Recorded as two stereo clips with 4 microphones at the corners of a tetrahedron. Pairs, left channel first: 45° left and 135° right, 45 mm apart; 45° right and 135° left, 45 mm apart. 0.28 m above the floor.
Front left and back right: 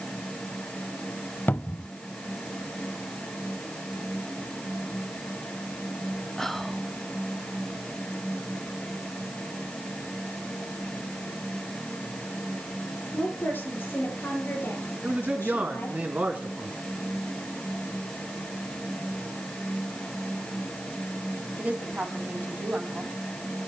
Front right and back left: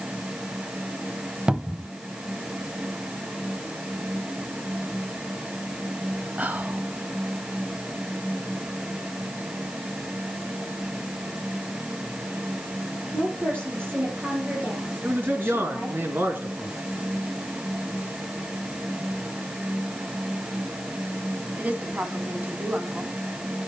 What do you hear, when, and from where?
1.5 s a cupboard door: 70° left, 0.6 m
6.4 s whispering: 130° left, 1.2 m
13.1 s a woman speaking: 95° left, 8.5 m
15.0 s a man speaking: 170° left, 3 m
21.6 s a woman speaking: straight behind, 2.5 m